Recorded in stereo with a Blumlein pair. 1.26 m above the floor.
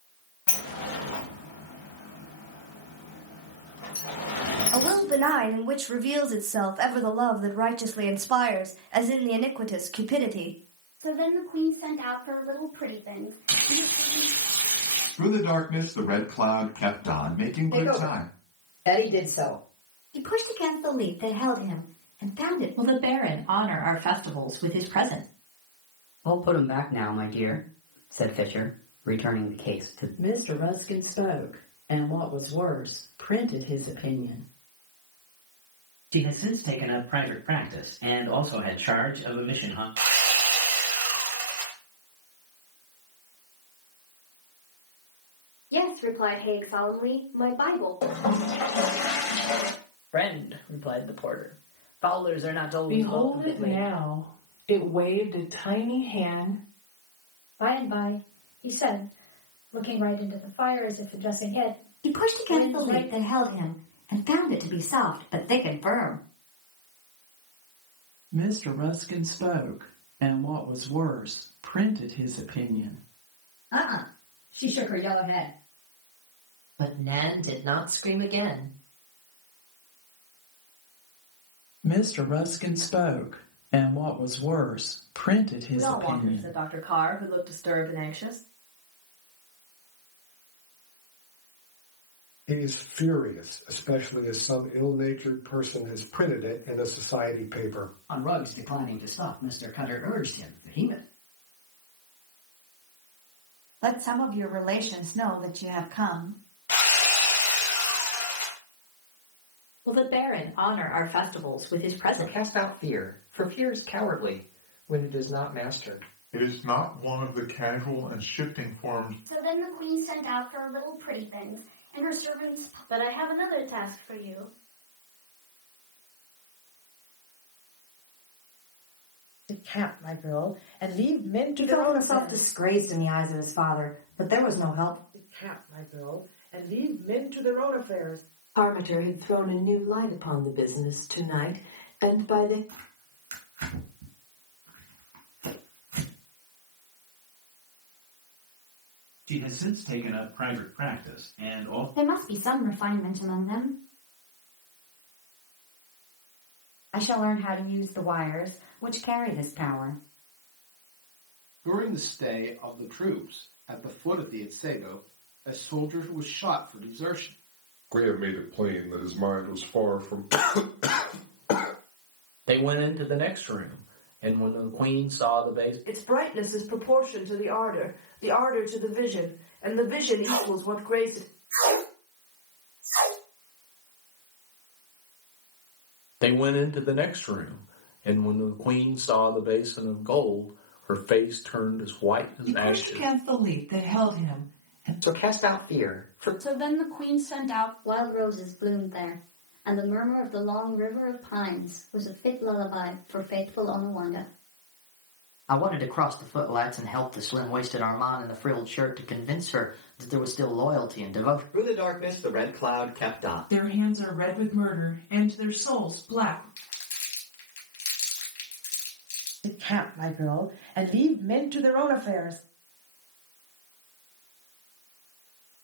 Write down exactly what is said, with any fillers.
A will benign in which reveals itself ever the love that righteously inspires, as in the iniquitous cupidity. So then the queen sent out her little pretty things. Through the darkness, the red cloud kept on, making good time. Eddie did so. He pushed against the leaf that held him, and found it. Will the Baron honor our festivals with his present? I'll put him back now, my dear, said Fisher, returning the case to... Mister Ruskin spoke, and what was worse, printed his opinion. She has since taken up private practice, and also had charge of a mission hunt. Yes, replied Haig solemnly, my Bible. Friend, replied the porter, fowlers are not always... Behold it now. It waved a tiny hand. By and by, he said, looking right into the fire as if addressing it. He pushed against the lid that held him, and found it to be soft, but thick and firm. Mister Ruskin spoke, and what was worse, printed his opinion. Uh-uh. She shook her yellow head. But Nan did not scream again. Mister Ruskin spoke, and what was worse, printed his opinion. Walker, said Doctor Carr, who looked disturbed and anxious. He is furious, especially as some ill-natured person has printed it in a society paper. On Ruggs declining to stop, Mister Cutter urged him vehement. Let some of your relations know that you have come. Will the Baron honor our festivals with his presence? Cast out fear, for fear is cowardly when it is not mastered. It is not one of the casual and shifting forms. So then the queen sent out her little pretty things, and her servants... But I have another task for you. Decamp, my girl, and leave men to... He felt himself disgraced in the eyes of his father, but there was no help. Decamp, my girl, and leave men to their own affairs. Armiger had thrown a new light upon the business tonight, and by the... She has since taken up private practice, and all... There must be some refinement among them. I shall learn how to use the wires which carry this power. During the stay of the troops at the foot of the Otsego, a soldier was shot for desertion. Graham made it plain that his mind was far from... They went into the next room, and when the queen saw the base... Its brightness is proportioned to the ardor, the ardor to the vision, and the vision equals what graced it. They went into the next room, and when the queen saw the basin of gold, her face turned as white as ashes. He pushed against the leaf that held him, and so cast out fear. For so then the queen sent out wild roses bloomed there, and the murmur of the long river of pines was a fit lullaby for faithful Onawanda. I wanted to cross the footlights and help the slim-waisted Armand in the frilled shirt to convince her that there was still loyalty and devotion. Through the darkness, the red cloud kept on. Their hands are red with murder, and their souls black. Decamp, my girl, and leave men to their own affairs.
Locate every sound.
0.5 s a sliding door: 60° left, 1.1 m
4.7 s a woman speaking: 40° right, 0.6 m
11.0 s a woman speaking: 55° right, 0.7 m
13.5 s a running tap: 70° right, 0.8 m
15.2 s a man speaking: 60° left, 1.1 m
17.7 s a woman speaking: 65° left, 0.9 m
20.1 s a woman speaking: 60° left, 0.9 m
22.8 s a woman speaking: 55° right, 0.7 m
26.2 s a man speaking: 50° left, 0.7 m
30.2 s a woman speaking: 70° left, 1.0 m
36.1 s a man speaking: 65° right, 0.8 m
40.0 s sawing: 65° right, 0.7 m
45.7 s a woman speaking: 70° left, 0.6 m
48.0 s a toilet flushing: 50° left, 0.7 m
50.1 s a man speaking: 50° left, 0.6 m
52.9 s a woman speaking: 70° left, 1.0 m
57.6 s a woman speaking: 65° left, 1.0 m
62.0 s a woman speaking: 55° left, 0.9 m
68.3 s a woman speaking: 50° right, 0.7 m
73.7 s a woman speaking: 55° left, 1.1 m
76.8 s a woman speaking: 65° right, 0.8 m
81.8 s a woman speaking: 50° left, 0.7 m
85.7 s a woman speaking: 55° right, 0.7 m
92.5 s a man speaking: 55° left, 0.8 m
98.1 s a man speaking: 60° left, 1.1 m
103.8 s a woman speaking: 50° right, 0.7 m
106.7 s sawing: 65° left, 1.0 m
109.9 s a woman speaking: 65° left, 0.6 m
112.1 s a man speaking: 60° left, 1.0 m
116.3 s a man speaking: 55° left, 1.0 m
119.3 s a woman speaking: 70° right, 0.9 m
122.9 s a woman speaking: 70° right, 0.7 m
129.5 s a woman speaking: 40° left, 0.6 m
131.6 s a woman speaking: 70° left, 1.0 m
135.1 s a woman speaking: 65° right, 0.5 m
138.6 s a woman speaking: 65° left, 0.6 m
142.7 s tearing paper: 65° right, 1.0 m
149.3 s a man speaking: 65° right, 1.0 m
152.0 s a woman speaking: 55° left, 0.9 m
156.9 s a woman speaking: 50° left, 0.7 m
161.7 s a man speaking: 55° right, 0.7 m
167.9 s a man speaking: 55° right, 0.6 m
170.3 s a cough: 45° left, 0.5 m
172.5 s a man speaking: 60° right, 0.6 m
175.9 s a woman speaking: 60° left, 1.0 m
180.2 s tape being pulled: 65° right, 0.6 m
186.2 s a man speaking: 50° left, 0.6 m
192.5 s a woman speaking: 65° right, 0.9 m
195.0 s a man speaking: 60° left, 0.6 m
196.4 s a woman speaking: 15° left, 0.5 m
197.8 s a woman speaking: 60° left, 0.5 m
205.5 s a man speaking: 45° left, 0.8 m
211.5 s a man speaking: 65° left, 0.8 m
213.5 s a woman speaking: 55° left, 1.0 m
216.6 s crumpling: 50° left, 0.8 m
219.4 s a woman speaking: 50° right, 0.6 m